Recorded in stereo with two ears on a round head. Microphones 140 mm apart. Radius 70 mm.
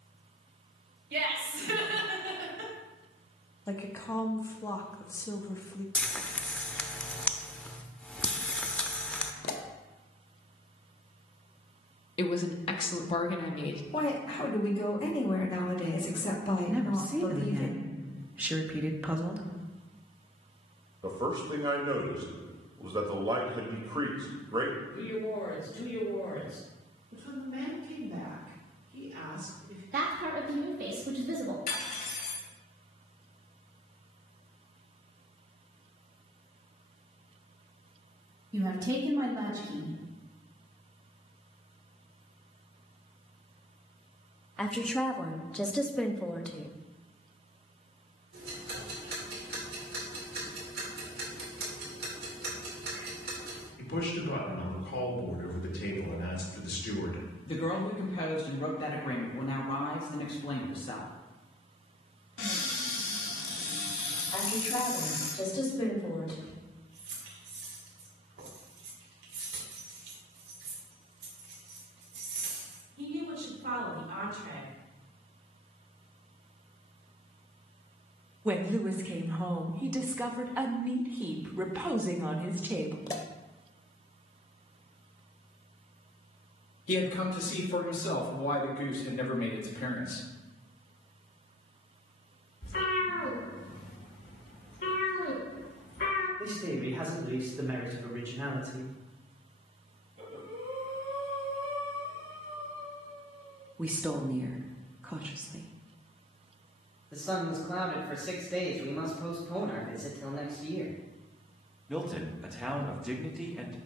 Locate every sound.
1.1 s laughter: 65° right (ahead or behind), 2 m
3.7 s a woman speaking: 20° left (ahead or behind), 0.7 m
6.0 s frying: 10° left (ahead or behind), 0.5 m
9.4 s a pop: 80° left, 0.6 m
12.2 s a woman speaking: 35° left (ahead or behind), 0.7 m
13.9 s a woman speaking: 35° left (ahead or behind), 1.0 m
16.7 s a woman speaking: 10° right (ahead or behind), 0.7 m
21.0 s a man speaking: 25° right (ahead or behind), 1.0 m
24.9 s a man speaking: 40° left (ahead or behind), 1.4 m
27.1 s a woman speaking: 55° right (ahead or behind), 2.5 m
29.9 s a woman speaking: 55° right (ahead or behind), 1.1 m
31.7 s cutlery clinking: 65° left (ahead or behind), 3.5 m
38.5 s a woman speaking: 20° right (ahead or behind), 1.1 m
44.6 s a woman speaking: 5° left (ahead or behind), 0.5 m
48.3 s ticking: 65° right (ahead or behind), 2.5 m
53.8 s a man speaking: 65° left (ahead or behind), 1.7 m
57.5 s a woman speaking: 35° left (ahead or behind), 0.7 m
62.4 s a cupboard door: 70° left (ahead or behind), 2.0 m
64.3 s a woman speaking: 30° left (ahead or behind), 1.6 m
66.5 s keys jangling: 80° right, 2 m
73.0 s a woman speaking: 60° right (ahead or behind), 2 m
78.5 s a woman speaking: 10° right (ahead or behind), 0.7 m
83.1 s a pop: 20° left (ahead or behind), 0.6 m
86.9 s a man speaking: 55° left (ahead or behind), 1.5 m
92.6 s a cat meowing: 60° left (ahead or behind), 1.7 m
96.4 s a man speaking: 10° right (ahead or behind), 1.6 m
100.2 s breathing: 45° right (ahead or behind), 2.5 m
103.8 s a woman speaking: 10° right (ahead or behind), 0.5 m
107.1 s a man speaking: centre (ahead or behind), 0.9 m
111.9 s a man speaking: 5° right (ahead or behind), 0.7 m